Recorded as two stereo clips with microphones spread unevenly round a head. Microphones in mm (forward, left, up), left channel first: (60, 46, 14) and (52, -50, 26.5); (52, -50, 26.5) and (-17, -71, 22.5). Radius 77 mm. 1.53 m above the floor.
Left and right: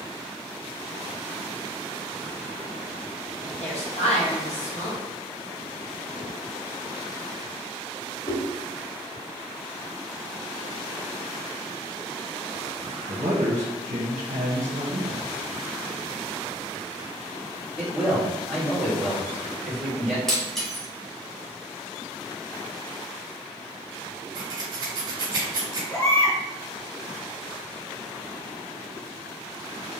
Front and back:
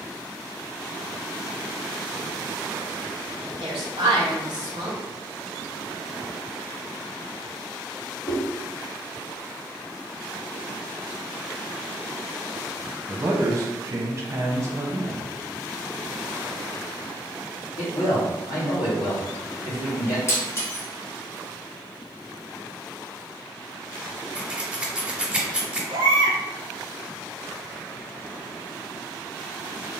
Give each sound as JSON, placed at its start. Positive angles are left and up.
{"t": 3.4, "sound": "a woman speaking", "azimuth_deg": 135, "distance_m": 1.5}
{"t": 8.3, "sound": "a whoosh", "azimuth_deg": 40, "distance_m": 1.8}
{"t": 13.1, "sound": "a man speaking", "azimuth_deg": -110, "distance_m": 1.1}
{"t": 17.8, "sound": "a man speaking", "azimuth_deg": 0, "distance_m": 2.0}
{"t": 20.3, "sound": "breaking glass", "azimuth_deg": -5, "distance_m": 1.8}
{"t": 24.4, "sound": "scissors", "azimuth_deg": -85, "distance_m": 1.7}
{"t": 25.9, "sound": "a baby crying", "azimuth_deg": 170, "distance_m": 0.8}